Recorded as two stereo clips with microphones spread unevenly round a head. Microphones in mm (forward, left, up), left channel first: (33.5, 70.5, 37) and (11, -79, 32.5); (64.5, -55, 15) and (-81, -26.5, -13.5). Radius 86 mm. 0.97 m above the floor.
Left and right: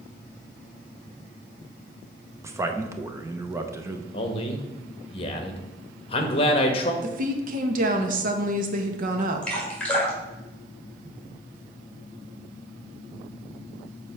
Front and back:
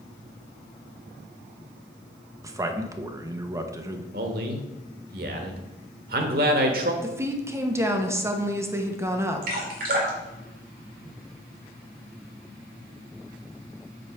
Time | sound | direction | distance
2.4 | a man speaking | 155° right | 0.7 m
4.1 | a man speaking | 140° left | 1.0 m
7.0 | a woman speaking | 125° right | 1.0 m
9.4 | dripping | 165° left | 2 m